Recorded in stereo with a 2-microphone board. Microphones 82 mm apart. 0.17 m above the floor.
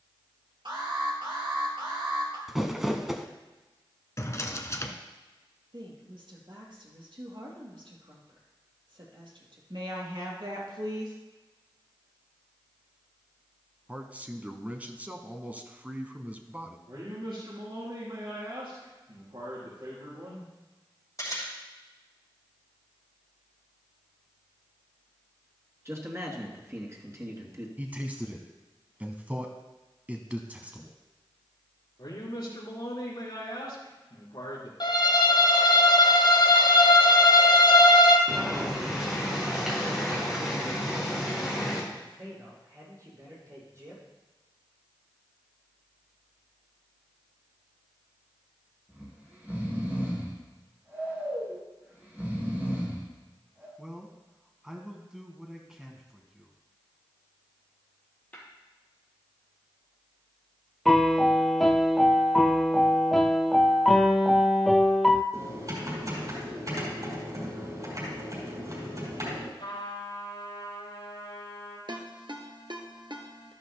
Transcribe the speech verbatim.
think Mister Baxter is too hard on Mister Crocker," said Esther to May I have that, please? Hart seemed to wrench himself almost free from his body. "Are you Mister Maloney, may I ask?" inquired the favored one. Just imagine it, the Phoenix continued enthusiastically. He tasted it and thought it detestable. "Are you Mister Maloney, may I ask?" inquired the... Hey, Doc, hadn't you better take Jip? Well, I will do what I can for you.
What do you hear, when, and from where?
0.7 s an alarm: 70° right (ahead or behind), 3 m
2.5 s crumpling: 5° right (ahead or behind), 1.0 m
4.2 s a drawer: 35° left (ahead or behind), 1.2 m
5.7 s a woman speaking: 70° right (ahead or behind), 4 m
9.7 s a woman speaking: 60° right (ahead or behind), 3 m
13.9 s a man speaking: 15° right (ahead or behind), 1.1 m
16.9 s a man speaking: 70° right (ahead or behind), 5 m
21.2 s a camera shutter: 40° left (ahead or behind), 6 m
25.9 s a man speaking: 35° right (ahead or behind), 2.5 m
27.8 s a man speaking: 20° right (ahead or behind), 1.0 m
32.0 s a man speaking: 45° left (ahead or behind), 5 m
34.8 s a violin: 55° left (ahead or behind), 1.8 m
38.3 s boiling: 5° right (ahead or behind), 4 m
41.9 s a man speaking: 35° right (ahead or behind), 6.5 m
48.9 s snoring: 20° right (ahead or behind), 6 m
53.8 s a man speaking: 10° right (ahead or behind), 1.5 m
58.3 s tapping: 20° left (ahead or behind), 5 m
60.9 s a piano: 5° left (ahead or behind), 0.6 m
65.3 s typing on a keyboard: 45° right (ahead or behind), 5.5 m
69.6 s a trumpet: 65° left (ahead or behind), 5.5 m
71.9 s a ringtone: 60° right (ahead or behind), 1.7 m